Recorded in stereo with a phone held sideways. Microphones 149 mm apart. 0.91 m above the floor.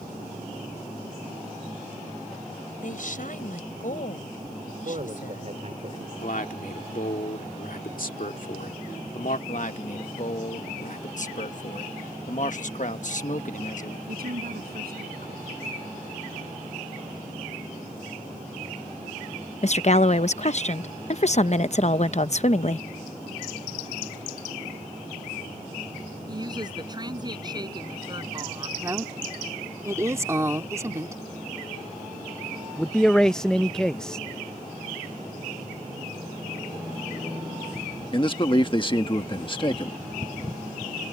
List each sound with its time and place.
2.8 s a woman speaking: 65° left (ahead or behind)
4.7 s a man speaking: 50° right (ahead or behind)
6.2 s a man speaking: 65° left (ahead or behind)
9.5 s a man speaking: 55° left (ahead or behind)
14.1 s a woman speaking: 85° right
19.6 s a woman speaking: 50° left (ahead or behind)
26.3 s a woman speaking: 30° right (ahead or behind)
28.8 s a woman speaking: 20° right (ahead or behind)
32.8 s a man speaking: 5° left (ahead or behind)
38.1 s a man speaking: 35° left (ahead or behind)